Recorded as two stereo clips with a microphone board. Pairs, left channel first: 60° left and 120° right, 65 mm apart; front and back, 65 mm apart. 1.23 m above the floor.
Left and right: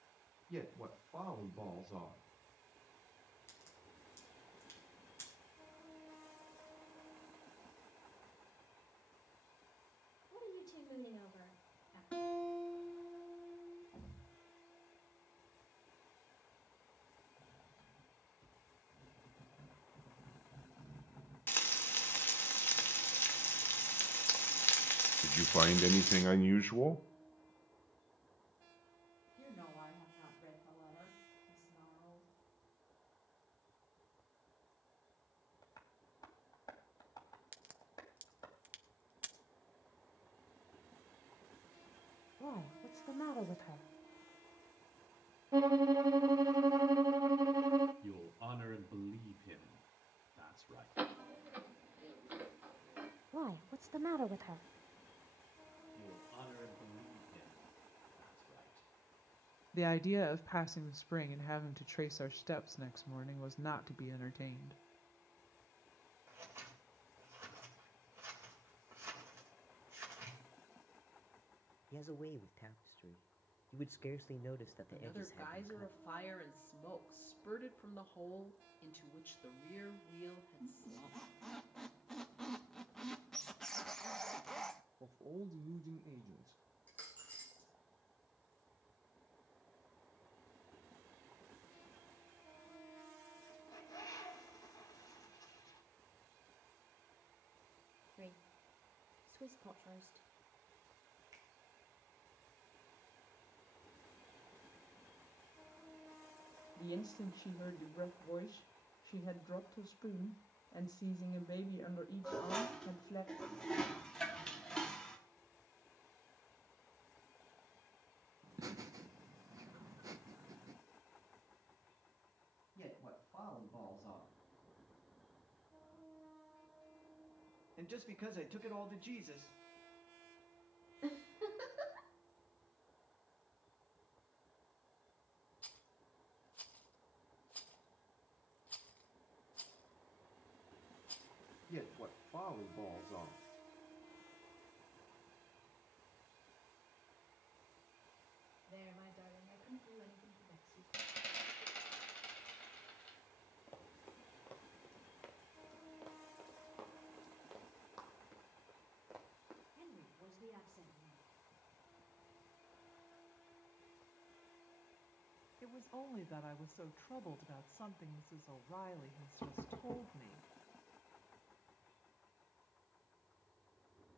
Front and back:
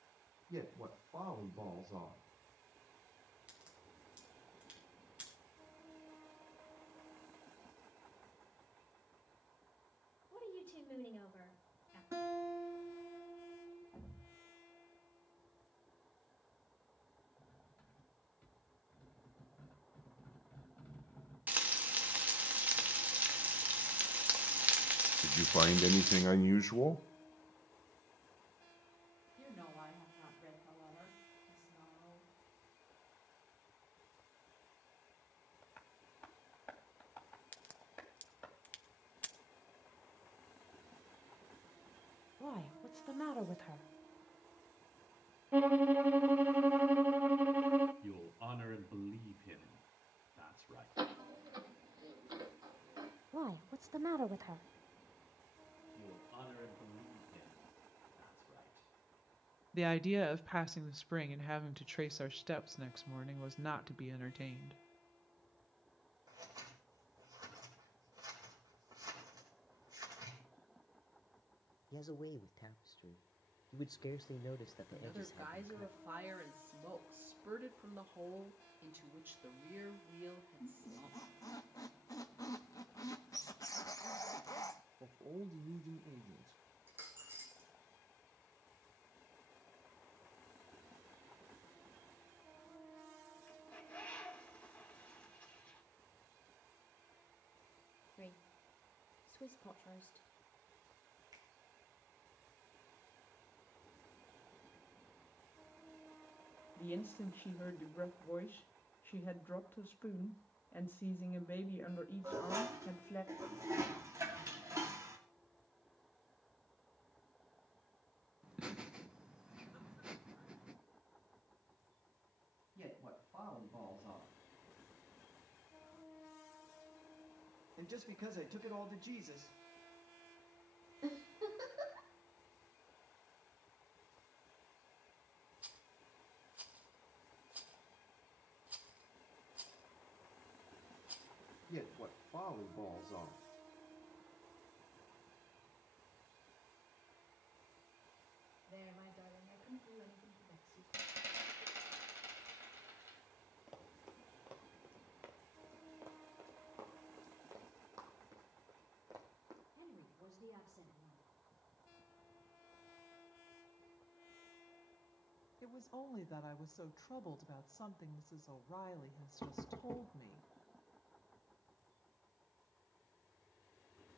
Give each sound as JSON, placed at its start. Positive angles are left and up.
{"t": 0.5, "sound": "a man speaking", "azimuth_deg": 155, "distance_m": 3.0}
{"t": 3.5, "sound": "a crack", "azimuth_deg": 110, "distance_m": 5.0}
{"t": 10.3, "sound": "a woman speaking", "azimuth_deg": 65, "distance_m": 3.5}
{"t": 12.1, "sound": "a guitar", "azimuth_deg": 130, "distance_m": 2.0}
{"t": 13.9, "sound": "a thud", "azimuth_deg": 75, "distance_m": 2.0}
{"t": 17.4, "sound": "cutlery clinking", "azimuth_deg": 70, "distance_m": 3.5}
{"t": 21.5, "sound": "frying", "azimuth_deg": 115, "distance_m": 1.3}
{"t": 25.2, "sound": "a man speaking", "azimuth_deg": 5, "distance_m": 0.8}
{"t": 29.4, "sound": "a woman speaking", "azimuth_deg": 95, "distance_m": 7.5}
{"t": 35.6, "sound": "tapping", "azimuth_deg": 70, "distance_m": 2.5}
{"t": 37.5, "sound": "a crack", "azimuth_deg": -65, "distance_m": 0.7}
{"t": 42.4, "sound": "a woman speaking", "azimuth_deg": 85, "distance_m": 1.2}
{"t": 45.5, "sound": "a violin", "azimuth_deg": -120, "distance_m": 0.8}
{"t": 48.0, "sound": "a man speaking", "azimuth_deg": -120, "distance_m": 2.5}
{"t": 51.0, "sound": "a door slam", "azimuth_deg": 175, "distance_m": 1.8}
{"t": 53.3, "sound": "a woman speaking", "azimuth_deg": -155, "distance_m": 0.6}
{"t": 56.0, "sound": "a man speaking", "azimuth_deg": 125, "distance_m": 5.0}
{"t": 59.7, "sound": "a woman speaking", "azimuth_deg": 95, "distance_m": 0.6}
{"t": 66.3, "sound": "scissors", "azimuth_deg": -170, "distance_m": 4.0}
{"t": 71.9, "sound": "a man speaking", "azimuth_deg": 10, "distance_m": 0.5}
{"t": 74.9, "sound": "a woman speaking", "azimuth_deg": 120, "distance_m": 1.9}
{"t": 80.6, "sound": "a squeak", "azimuth_deg": -25, "distance_m": 0.9}
{"t": 85.0, "sound": "a man speaking", "azimuth_deg": -145, "distance_m": 0.8}
{"t": 86.9, "sound": "a dropped coin", "azimuth_deg": 125, "distance_m": 4.5}
{"t": 93.5, "sound": "a bird", "azimuth_deg": 65, "distance_m": 1.8}
{"t": 98.2, "sound": "a woman speaking", "azimuth_deg": -65, "distance_m": 1.5}
{"t": 101.3, "sound": "a finger snap", "azimuth_deg": -155, "distance_m": 2.0}
{"t": 106.8, "sound": "a woman speaking", "azimuth_deg": 60, "distance_m": 1.6}
{"t": 112.2, "sound": "dishes clattering", "azimuth_deg": 140, "distance_m": 2.0}
{"t": 118.4, "sound": "laughter", "azimuth_deg": -105, "distance_m": 0.9}
{"t": 122.8, "sound": "a man speaking", "azimuth_deg": 115, "distance_m": 8.5}
{"t": 127.8, "sound": "a man speaking", "azimuth_deg": 175, "distance_m": 3.0}
{"t": 131.0, "sound": "a giggle", "azimuth_deg": 175, "distance_m": 4.5}
{"t": 135.6, "sound": "a rattle", "azimuth_deg": 120, "distance_m": 0.7}
{"t": 141.7, "sound": "a man speaking", "azimuth_deg": 15, "distance_m": 1.3}
{"t": 148.7, "sound": "a woman speaking", "azimuth_deg": -145, "distance_m": 3.0}
{"t": 150.9, "sound": "a rattle", "azimuth_deg": 130, "distance_m": 3.0}
{"t": 153.7, "sound": "running footsteps", "azimuth_deg": 100, "distance_m": 1.6}
{"t": 159.8, "sound": "a woman speaking", "azimuth_deg": -175, "distance_m": 5.5}
{"t": 165.6, "sound": "a woman speaking", "azimuth_deg": 5, "distance_m": 1.2}
{"t": 169.4, "sound": "knocking", "azimuth_deg": 45, "distance_m": 1.3}